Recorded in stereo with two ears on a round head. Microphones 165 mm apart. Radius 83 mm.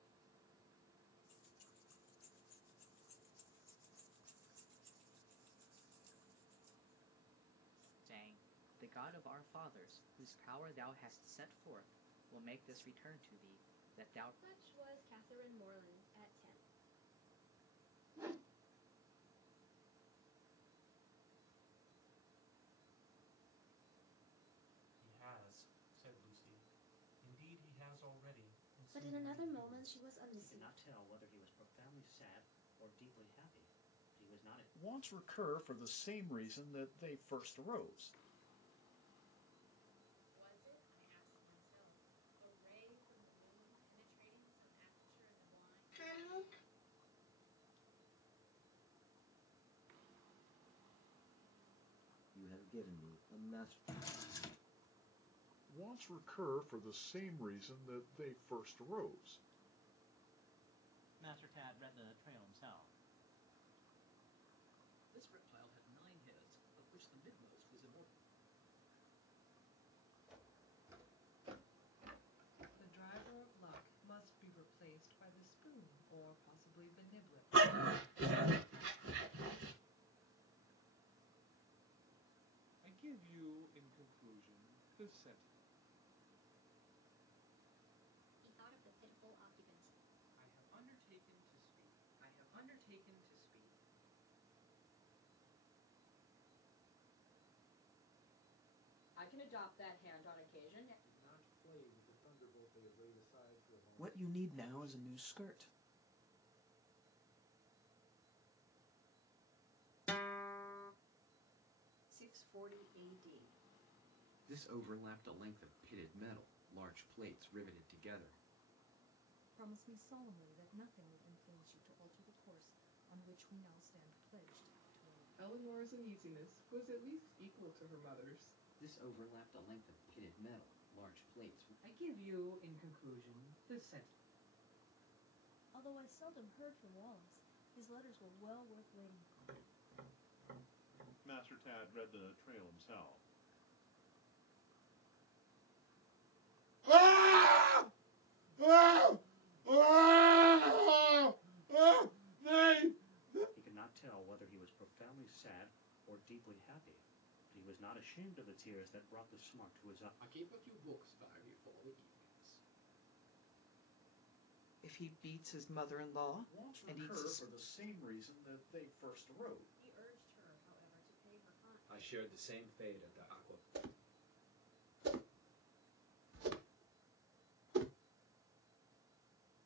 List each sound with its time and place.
1.3 s keys jangling: 60° left (ahead or behind), 1.9 m; by 8.0 s 75° right (ahead or behind), 2.5 m
8.1 s a man speaking: 45° right (ahead or behind), 0.7 m
14.4 s a woman speaking: 50° right (ahead or behind), 1.4 m
18.2 s a whoosh: 15° right (ahead or behind), 0.6 m
25.0 s a man speaking: 80° right, 4 m
28.9 s a woman speaking: 70° right (ahead or behind), 1.9 m
30.4 s a man speaking: 45° left (ahead or behind), 2.0 m
34.8 s a man speaking: 40° left (ahead or behind), 0.8 m
40.3 s a woman speaking: 80° right, 4 m
45.9 s a child speaking: 50° left (ahead or behind), 1.7 m
52.4 s a man speaking: 10° left (ahead or behind), 0.8 m
53.9 s a drawer: 20° left (ahead or behind), 0.6 m
55.7 s a man speaking: 5° right (ahead or behind), 0.6 m
61.2 s a man speaking: 25° right (ahead or behind), 1.0 m
65.1 s a man speaking: 70° right (ahead or behind), 2 m
70.3 s footsteps: centre (ahead or behind), 1.3 m; by 73.8 s 60° right (ahead or behind), 1.7 m
72.8 s a woman speaking: 75° left (ahead or behind), 1.6 m
77.5 s a dog barking: 80° right, 3 m
82.8 s a man speaking: 30° right (ahead or behind), 1.0 m
88.4 s a woman speaking: 65° right (ahead or behind), 1.9 m
90.4 s a man speaking: 65° right (ahead or behind), 2.5 m
92.2 s a man speaking: 70° right (ahead or behind), 3.5 m
99.2 s a woman speaking: 65° left (ahead or behind), 1.8 m
101.0 s a man speaking: 50° left (ahead or behind), 2.5 m
104.0 s a man speaking: centre (ahead or behind), 0.8 m
110.1 s a guitar: 10° left (ahead or behind), 0.9 m
112.1 s a woman speaking: 65° right (ahead or behind), 2.5 m
114.5 s a man speaking: 55° right (ahead or behind), 1.2 m
119.6 s a woman speaking: 45° right (ahead or behind), 1.0 m
125.4 s a woman speaking: 65° right (ahead or behind), 1.7 m
128.8 s a man speaking: 45° left (ahead or behind), 2 m
131.8 s a man speaking: 60° right (ahead or behind), 1.5 m
135.7 s a woman speaking: 35° left (ahead or behind), 0.9 m
139.4 s tapping: 55° right (ahead or behind), 1.3 m
141.2 s a man speaking: 35° left (ahead or behind), 1.1 m
146.9 s a scream: 50° right (ahead or behind), 1.1 m
153.6 s a man speaking: 50° left (ahead or behind), 1.1 m
160.2 s a man speaking: 65° right (ahead or behind), 2.5 m
164.8 s a woman speaking: 60° left (ahead or behind), 0.8 m
166.5 s a man speaking: 50° left (ahead or behind), 2 m
169.8 s a woman speaking: 75° right (ahead or behind), 3 m
171.9 s a man speaking: 75° right (ahead or behind), 3 m
173.8 s a whoosh: 60° right (ahead or behind), 0.8 m